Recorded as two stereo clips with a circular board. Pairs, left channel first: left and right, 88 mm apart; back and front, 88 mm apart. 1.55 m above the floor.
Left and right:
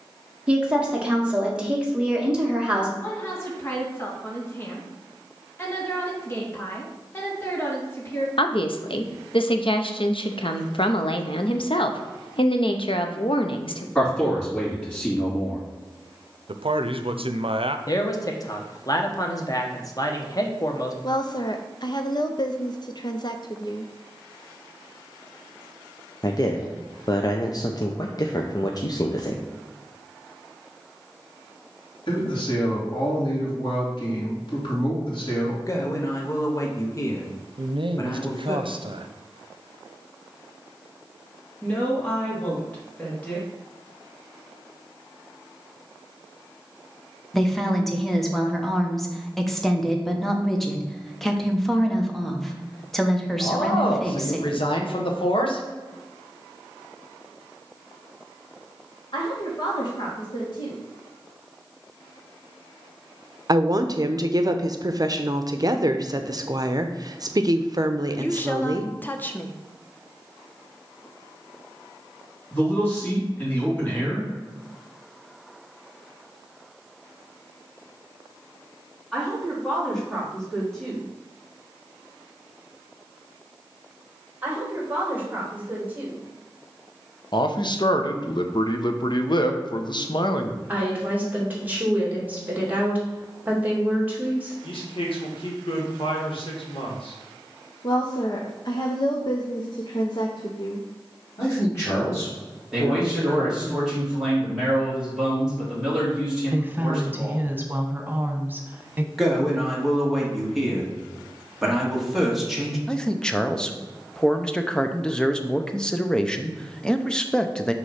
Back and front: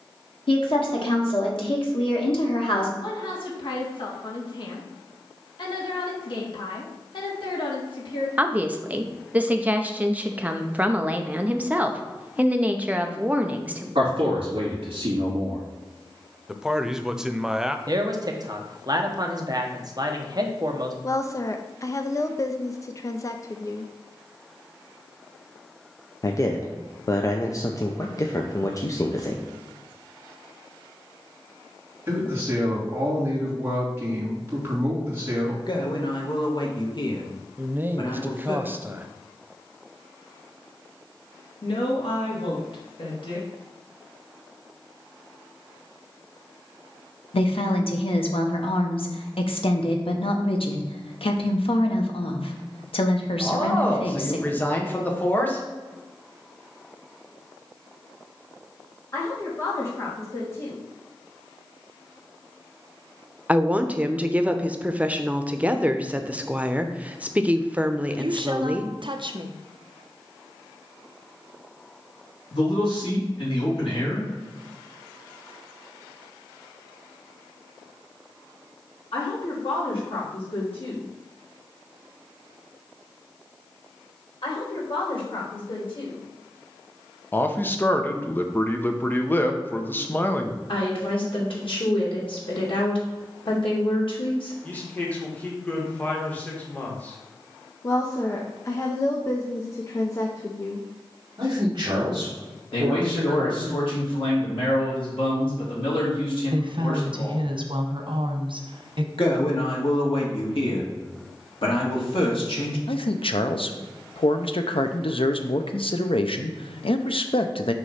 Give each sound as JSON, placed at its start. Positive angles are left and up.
{"t": 0.5, "sound": "a woman speaking", "azimuth_deg": -170, "distance_m": 1.5}
{"t": 3.0, "sound": "a woman speaking", "azimuth_deg": 155, "distance_m": 1.8}
{"t": 8.4, "sound": "a woman speaking", "azimuth_deg": 70, "distance_m": 0.7}
{"t": 13.9, "sound": "a man speaking", "azimuth_deg": 15, "distance_m": 2.5}
{"t": 16.5, "sound": "a man speaking", "azimuth_deg": -85, "distance_m": 0.5}
{"t": 17.9, "sound": "a man speaking", "azimuth_deg": 40, "distance_m": 0.9}
{"t": 21.0, "sound": "a woman speaking", "azimuth_deg": 125, "distance_m": 0.7}
{"t": 26.2, "sound": "a man speaking", "azimuth_deg": 130, "distance_m": 0.6}
{"t": 32.1, "sound": "a man speaking", "azimuth_deg": 65, "distance_m": 2.5}
{"t": 35.7, "sound": "a man speaking", "azimuth_deg": 145, "distance_m": 1.0}
{"t": 37.6, "sound": "a man speaking", "azimuth_deg": -70, "distance_m": 0.6}
{"t": 41.6, "sound": "a woman speaking", "azimuth_deg": 165, "distance_m": 2.0}
{"t": 47.3, "sound": "a woman speaking", "azimuth_deg": 180, "distance_m": 1.1}
{"t": 53.4, "sound": "a man speaking", "azimuth_deg": 110, "distance_m": 1.2}
{"t": 59.1, "sound": "a woman speaking", "azimuth_deg": 120, "distance_m": 1.6}
{"t": 63.5, "sound": "a woman speaking", "azimuth_deg": -70, "distance_m": 0.6}
{"t": 68.2, "sound": "a woman speaking", "azimuth_deg": 20, "distance_m": 0.6}
{"t": 72.5, "sound": "a man speaking", "azimuth_deg": 165, "distance_m": 3.0}
{"t": 79.1, "sound": "a woman speaking", "azimuth_deg": 175, "distance_m": 3.0}
{"t": 84.4, "sound": "a woman speaking", "azimuth_deg": -160, "distance_m": 2.5}
{"t": 87.3, "sound": "a man speaking", "azimuth_deg": 115, "distance_m": 0.7}
{"t": 90.7, "sound": "a woman speaking", "azimuth_deg": -160, "distance_m": 2.0}
{"t": 94.6, "sound": "a man speaking", "azimuth_deg": 105, "distance_m": 1.9}
{"t": 97.8, "sound": "a woman speaking", "azimuth_deg": 125, "distance_m": 0.7}
{"t": 101.4, "sound": "a man speaking", "azimuth_deg": 40, "distance_m": 1.9}
{"t": 102.7, "sound": "a man speaking", "azimuth_deg": -175, "distance_m": 3.0}
{"t": 106.5, "sound": "a woman speaking", "azimuth_deg": -20, "distance_m": 0.9}
{"t": 109.2, "sound": "a man speaking", "azimuth_deg": -175, "distance_m": 1.7}
{"t": 112.9, "sound": "a man speaking", "azimuth_deg": 170, "distance_m": 0.6}